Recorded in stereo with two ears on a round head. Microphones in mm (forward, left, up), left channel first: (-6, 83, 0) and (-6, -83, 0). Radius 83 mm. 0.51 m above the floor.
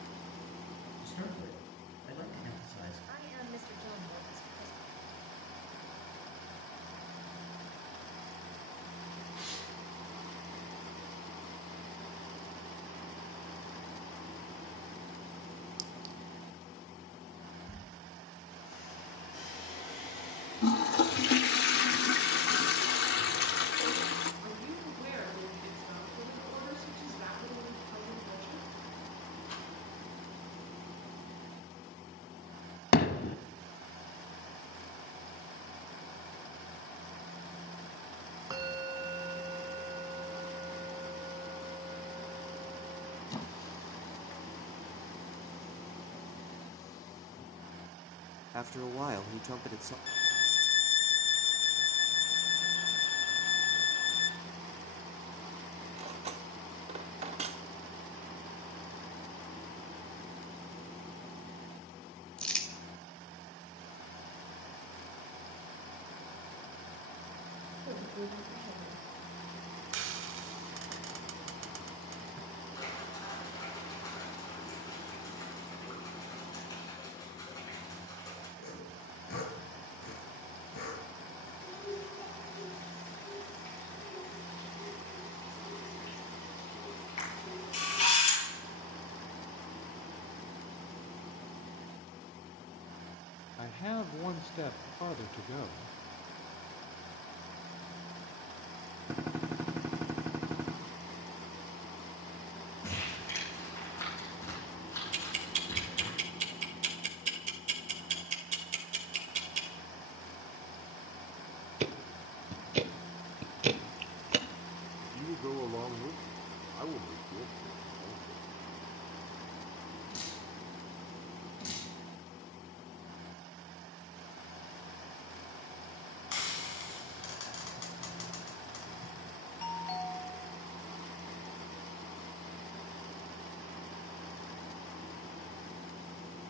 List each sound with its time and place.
1.0 s a man speaking: 65° left (ahead or behind), 4.5 m
3.1 s a woman speaking: 55° right (ahead or behind), 1.7 m
9.3 s tearing paper: 5° right (ahead or behind), 10 m
15.8 s a clink: 40° right (ahead or behind), 0.6 m
17.7 s a squeak: 40° left (ahead or behind), 5 m
20.6 s a toilet flushing: 60° left (ahead or behind), 0.9 m
24.4 s a woman speaking: 50° right (ahead or behind), 5 m
29.5 s a rattle: 40° left (ahead or behind), 8 m
32.9 s hammering: 50° left (ahead or behind), 1.0 m
38.5 s a bell: 20° right (ahead or behind), 0.6 m
43.3 s a squeak: 20° left (ahead or behind), 0.5 m
48.5 s a man speaking: 15° right (ahead or behind), 0.7 m
50.1 s a violin: 30° left (ahead or behind), 0.6 m
56.0 s cutlery clinking: 35° right (ahead or behind), 0.7 m
62.4 s crumpling: 5° left (ahead or behind), 2.5 m
67.8 s a woman speaking: 45° right (ahead or behind), 3 m
69.9 s frying: 75° right (ahead or behind), 0.8 m
72.7 s a splash: 20° left (ahead or behind), 6.5 m
78.6 s sawing: 65° left (ahead or behind), 4.5 m
81.6 s dripping: 15° left (ahead or behind), 7 m
87.2 s a camera shutter: 40° left (ahead or behind), 8.5 m
93.6 s a man speaking: 35° left (ahead or behind), 0.8 m
99.1 s a gunshot: 15° right (ahead or behind), 1.1 m
102.8 s crumpling: 15° left (ahead or behind), 9 m
105.1 s ticking: 40° right (ahead or behind), 2.5 m
111.8 s ticking: 35° right (ahead or behind), 0.7 m
115.0 s a man speaking: 15° right (ahead or behind), 0.7 m
120.1 s dripping: 30° left (ahead or behind), 7 m
126.3 s frying: 70° left (ahead or behind), 5 m
129.6 s a doorbell: 10° left (ahead or behind), 1.6 m